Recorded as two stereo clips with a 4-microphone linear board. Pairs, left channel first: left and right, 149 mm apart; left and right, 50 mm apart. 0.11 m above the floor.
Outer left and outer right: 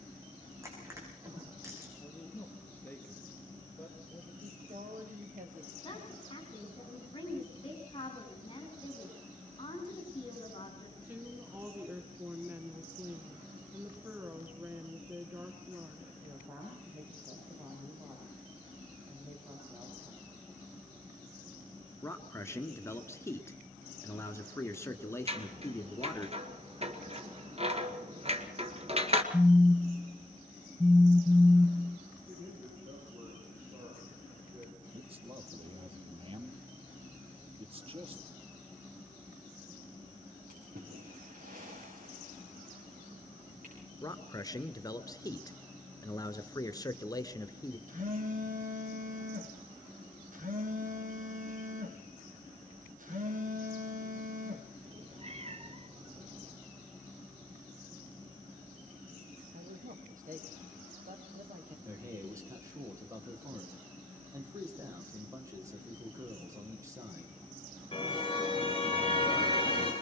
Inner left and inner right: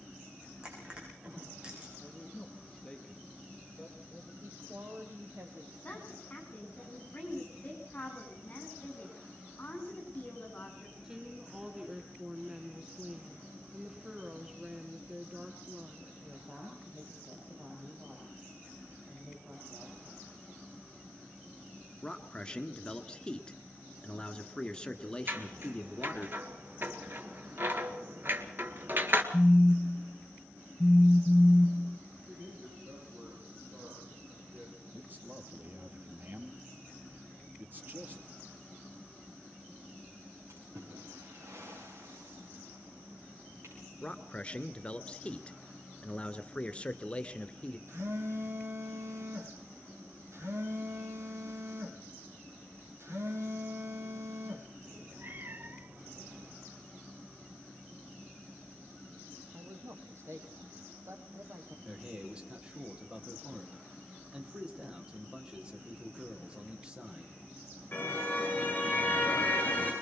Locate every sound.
0.6 s crushing: 20° right (ahead or behind), 8.5 m
2.0 s a man speaking: 10° left (ahead or behind), 2.5 m
4.4 s a woman speaking: 60° right (ahead or behind), 4.5 m
5.8 s a woman speaking: 35° left (ahead or behind), 8.5 m
11.0 s a woman speaking: 15° right (ahead or behind), 3.5 m
16.2 s a woman speaking: 10° right (ahead or behind), 8 m
22.0 s a man speaking: 20° left (ahead or behind), 1.7 m
25.3 s scissors: 45° right (ahead or behind), 2 m
29.3 s a phone buzzing: 5° right (ahead or behind), 0.7 m
32.3 s a man speaking: 25° right (ahead or behind), 9.5 m
34.9 s a man speaking: 40° right (ahead or behind), 2.5 m
40.5 s a splash: 60° right (ahead or behind), 10 m
44.0 s a man speaking: 25° left (ahead or behind), 1.3 m
47.9 s a phone buzzing: 60° right (ahead or behind), 3 m
54.9 s a cat meowing: 45° right (ahead or behind), 1.1 m
59.5 s a man speaking: 65° right (ahead or behind), 3.5 m
61.9 s a man speaking: 20° right (ahead or behind), 5 m
67.9 s a car horn: 35° left (ahead or behind), 9 m